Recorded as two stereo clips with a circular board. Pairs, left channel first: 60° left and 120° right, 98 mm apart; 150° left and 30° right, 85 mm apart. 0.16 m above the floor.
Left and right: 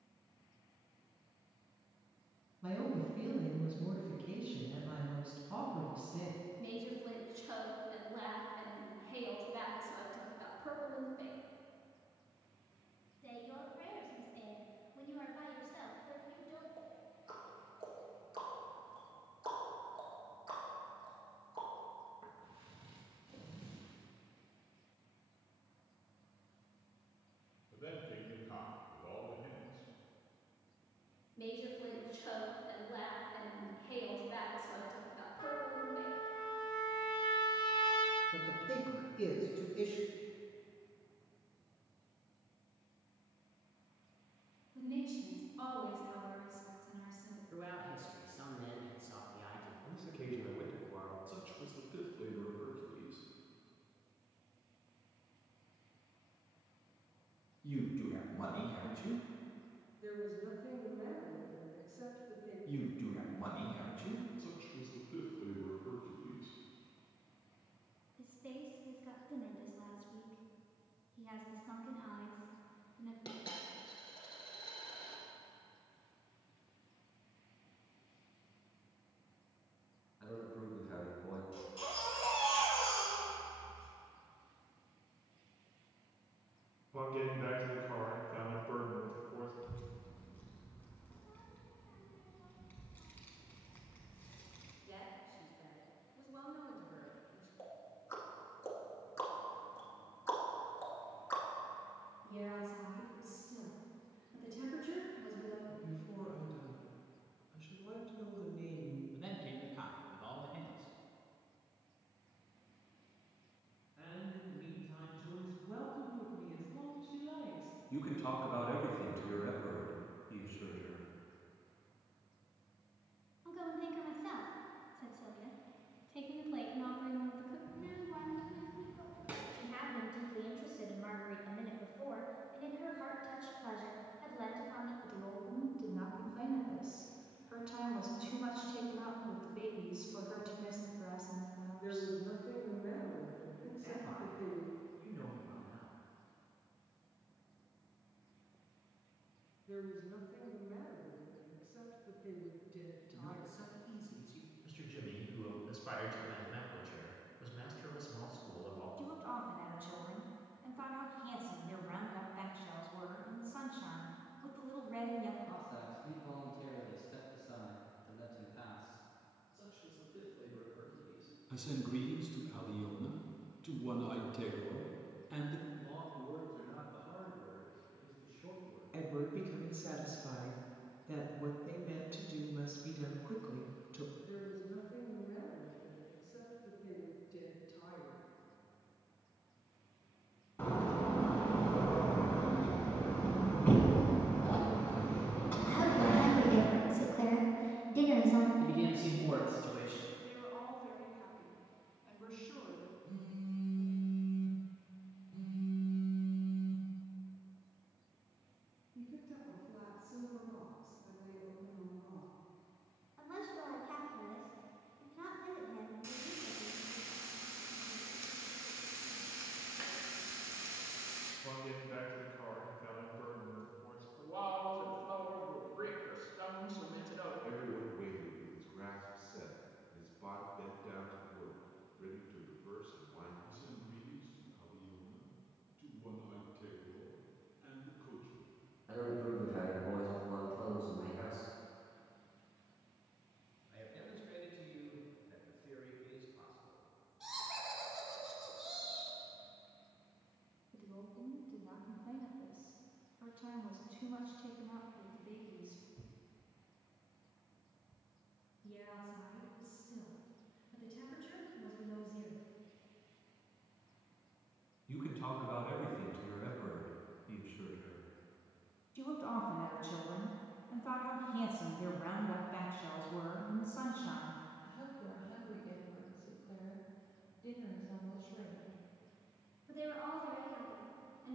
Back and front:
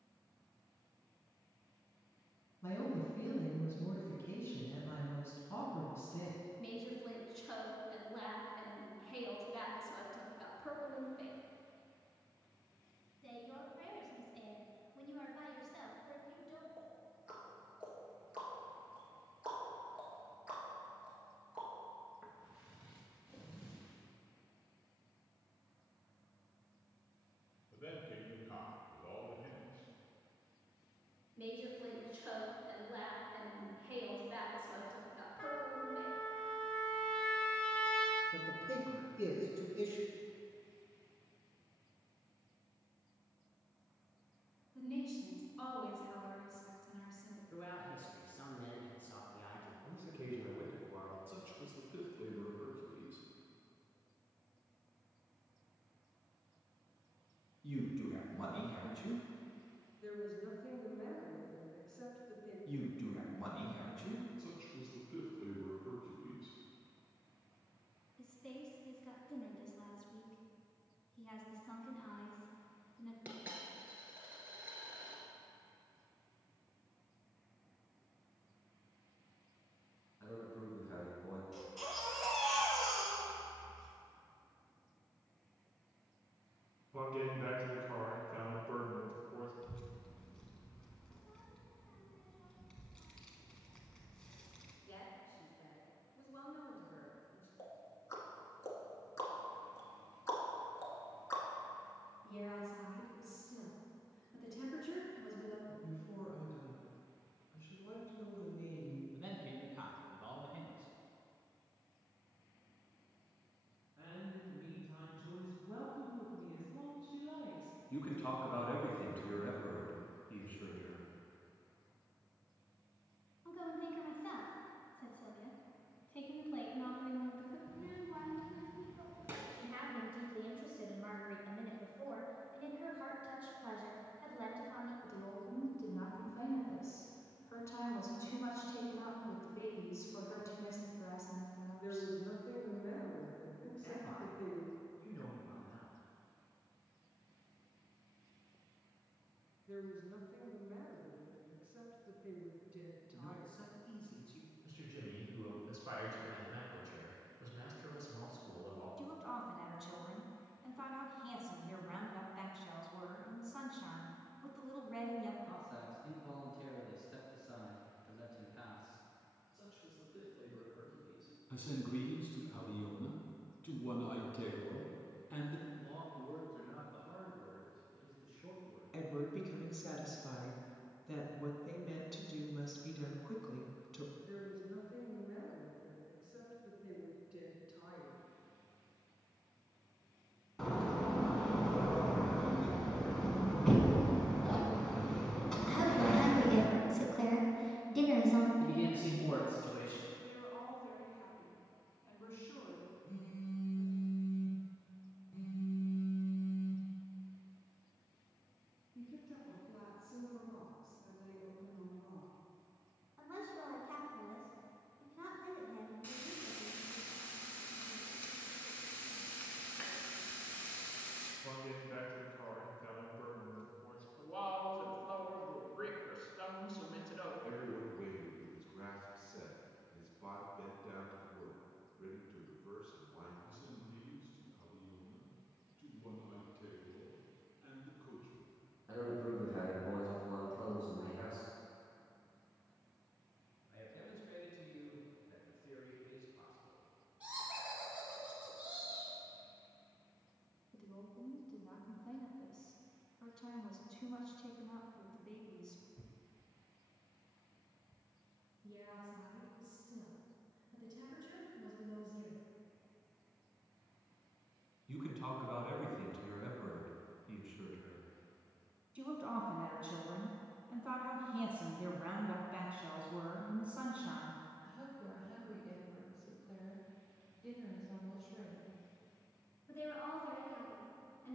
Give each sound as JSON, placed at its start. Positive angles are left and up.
{"t": 2.6, "sound": "a woman speaking", "azimuth_deg": 175, "distance_m": 1.7}
{"t": 6.6, "sound": "a woman speaking", "azimuth_deg": -125, "distance_m": 1.4}
{"t": 13.2, "sound": "a woman speaking", "azimuth_deg": 65, "distance_m": 1.1}
{"t": 16.8, "sound": "ticking", "azimuth_deg": -105, "distance_m": 1.3}
{"t": 22.2, "sound": "footsteps", "azimuth_deg": -100, "distance_m": 1.5}
{"t": 27.7, "sound": "a man speaking", "azimuth_deg": 90, "distance_m": 1.7}
{"t": 31.4, "sound": "a woman speaking", "azimuth_deg": 25, "distance_m": 2.0}
{"t": 35.4, "sound": "a trumpet", "azimuth_deg": 75, "distance_m": 0.6}
{"t": 38.3, "sound": "a man speaking", "azimuth_deg": -10, "distance_m": 1.4}
{"t": 44.8, "sound": "a woman speaking", "azimuth_deg": -125, "distance_m": 1.9}
{"t": 47.5, "sound": "a man speaking", "azimuth_deg": -165, "distance_m": 1.4}
{"t": 49.8, "sound": "a man speaking", "azimuth_deg": -40, "distance_m": 1.2}
{"t": 51.3, "sound": "a man speaking", "azimuth_deg": -65, "distance_m": 1.5}
{"t": 57.6, "sound": "a man speaking", "azimuth_deg": 60, "distance_m": 1.3}
{"t": 60.0, "sound": "a woman speaking", "azimuth_deg": -130, "distance_m": 1.6}
{"t": 62.7, "sound": "a man speaking", "azimuth_deg": 75, "distance_m": 1.1}
{"t": 64.4, "sound": "a man speaking", "azimuth_deg": 30, "distance_m": 1.6}
{"t": 68.2, "sound": "a woman speaking", "azimuth_deg": -145, "distance_m": 1.1}
{"t": 73.2, "sound": "a dropped coin", "azimuth_deg": 35, "distance_m": 1.0}
{"t": 80.2, "sound": "a man speaking", "azimuth_deg": 130, "distance_m": 1.8}
{"t": 81.5, "sound": "a baby crying", "azimuth_deg": 60, "distance_m": 1.4}
{"t": 86.9, "sound": "a man speaking", "azimuth_deg": -75, "distance_m": 1.5}
{"t": 89.6, "sound": "a child speaking", "azimuth_deg": 85, "distance_m": 0.6}
{"t": 94.9, "sound": "a woman speaking", "azimuth_deg": -165, "distance_m": 1.4}
{"t": 97.6, "sound": "ticking", "azimuth_deg": 115, "distance_m": 0.8}
{"t": 102.2, "sound": "a woman speaking", "azimuth_deg": -120, "distance_m": 1.8}
{"t": 105.7, "sound": "a woman speaking", "azimuth_deg": 155, "distance_m": 1.5}
{"t": 109.1, "sound": "a man speaking", "azimuth_deg": -60, "distance_m": 1.1}
{"t": 114.0, "sound": "a woman speaking", "azimuth_deg": -55, "distance_m": 1.7}
{"t": 117.9, "sound": "a man speaking", "azimuth_deg": 95, "distance_m": 1.2}
{"t": 123.5, "sound": "a woman speaking", "azimuth_deg": 170, "distance_m": 1.2}
{"t": 127.7, "sound": "a child speaking", "azimuth_deg": -60, "distance_m": 0.8}
{"t": 129.5, "sound": "a woman speaking", "azimuth_deg": -60, "distance_m": 1.3}
{"t": 135.0, "sound": "a woman speaking", "azimuth_deg": 165, "distance_m": 1.2}
{"t": 141.8, "sound": "a woman speaking", "azimuth_deg": 95, "distance_m": 1.9}
{"t": 143.6, "sound": "a man speaking", "azimuth_deg": -160, "distance_m": 1.6}
{"t": 149.7, "sound": "a woman speaking", "azimuth_deg": -75, "distance_m": 1.1}
{"t": 153.1, "sound": "a man speaking", "azimuth_deg": 90, "distance_m": 1.3}
{"t": 154.6, "sound": "a man speaking", "azimuth_deg": -35, "distance_m": 1.8}
{"t": 159.0, "sound": "a woman speaking", "azimuth_deg": -105, "distance_m": 1.0}
{"t": 165.4, "sound": "a man speaking", "azimuth_deg": 45, "distance_m": 1.9}
{"t": 169.5, "sound": "a man speaking", "azimuth_deg": -120, "distance_m": 2.0}
{"t": 171.5, "sound": "a man speaking", "azimuth_deg": 160, "distance_m": 1.1}
{"t": 175.7, "sound": "a man speaking", "azimuth_deg": -110, "distance_m": 1.7}
{"t": 178.9, "sound": "a woman speaking", "azimuth_deg": -125, "distance_m": 1.0}
{"t": 184.3, "sound": "a woman speaking", "azimuth_deg": 40, "distance_m": 1.8}
{"t": 190.6, "sound": "a door slam", "azimuth_deg": 75, "distance_m": 0.9}
{"t": 195.7, "sound": "a woman speaking", "azimuth_deg": 65, "distance_m": 1.1}
{"t": 198.6, "sound": "a man speaking", "azimuth_deg": -170, "distance_m": 1.2}
{"t": 200.2, "sound": "a woman speaking", "azimuth_deg": 135, "distance_m": 1.2}
{"t": 203.1, "sound": "a phone buzzing", "azimuth_deg": -150, "distance_m": 1.1}
{"t": 208.9, "sound": "a woman speaking", "azimuth_deg": -120, "distance_m": 1.4}
{"t": 213.2, "sound": "a woman speaking", "azimuth_deg": -55, "distance_m": 1.2}
{"t": 216.0, "sound": "frying", "azimuth_deg": -155, "distance_m": 0.8}
{"t": 221.4, "sound": "a man speaking", "azimuth_deg": 100, "distance_m": 1.2}
{"t": 224.2, "sound": "a woman speaking", "azimuth_deg": -130, "distance_m": 1.3}
{"t": 227.4, "sound": "a man speaking", "azimuth_deg": -70, "distance_m": 1.5}
{"t": 233.4, "sound": "a man speaking", "azimuth_deg": -70, "distance_m": 1.8}
{"t": 238.9, "sound": "a man speaking", "azimuth_deg": -70, "distance_m": 1.5}
{"t": 243.7, "sound": "a man speaking", "azimuth_deg": 180, "distance_m": 1.6}
{"t": 247.2, "sound": "laughter", "azimuth_deg": -50, "distance_m": 1.2}
{"t": 250.7, "sound": "a woman speaking", "azimuth_deg": -145, "distance_m": 1.1}
{"t": 256.0, "sound": "tearing paper", "azimuth_deg": -145, "distance_m": 1.7}
{"t": 258.6, "sound": "a woman speaking", "azimuth_deg": -15, "distance_m": 1.9}
{"t": 264.9, "sound": "a man speaking", "azimuth_deg": 45, "distance_m": 1.0}
{"t": 268.9, "sound": "a woman speaking", "azimuth_deg": 25, "distance_m": 1.2}
{"t": 274.6, "sound": "a woman speaking", "azimuth_deg": 45, "distance_m": 1.6}
{"t": 279.7, "sound": "a woman speaking", "azimuth_deg": -160, "distance_m": 1.7}